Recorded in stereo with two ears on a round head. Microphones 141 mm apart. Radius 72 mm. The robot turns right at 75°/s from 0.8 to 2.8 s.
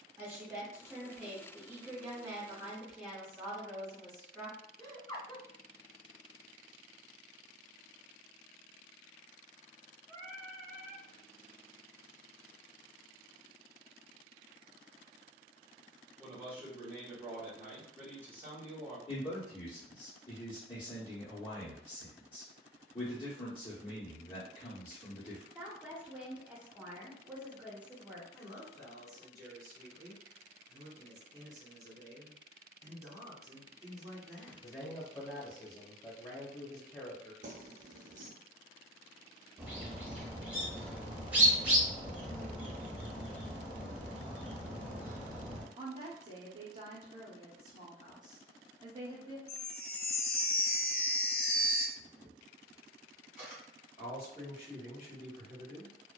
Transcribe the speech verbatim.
As she bent to turn a page, the eager young man behind the piano saw the rose and was struck. One of us should remain abroad at night, ready to sound the alarm. In both uses, it is a sending away of sins, with a difference of meaning that comes from the difference. Southwest Wind, Esquire, was as good as his word. I love Val, said Jerry sweetly. I'm looking as innocent as a babe. And dogs and things like that. The vein of fanaticism that ran through his character. On that day, they dined early at the small house, as they had been. All spring shooting should be prohibited.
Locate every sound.
0.2 s a woman speaking: 150° right, 1.5 m; by 4.6 s straight ahead, 1.5 m
4.8 s laughter: 20° left (ahead or behind), 0.7 m
10.1 s singing: 20° left (ahead or behind), 0.9 m
16.2 s a man speaking: 10° right (ahead or behind), 1.2 m
19.1 s a man speaking: 35° left (ahead or behind), 1.0 m
25.6 s a woman speaking: 10° right (ahead or behind), 0.7 m
28.3 s a man speaking: 25° right (ahead or behind), 1.3 m
34.6 s a man speaking: 25° left (ahead or behind), 1.3 m
37.4 s keys jangling: 50° right (ahead or behind), 0.7 m
39.6 s a bird: 10° right (ahead or behind), 0.8 m
45.8 s a woman speaking: 25° right (ahead or behind), 0.7 m
49.5 s a chime: 85° left, 1.4 m
52.0 s a camera shutter: centre (ahead or behind), 1.3 m
54.0 s a man speaking: 45° left (ahead or behind), 1.7 m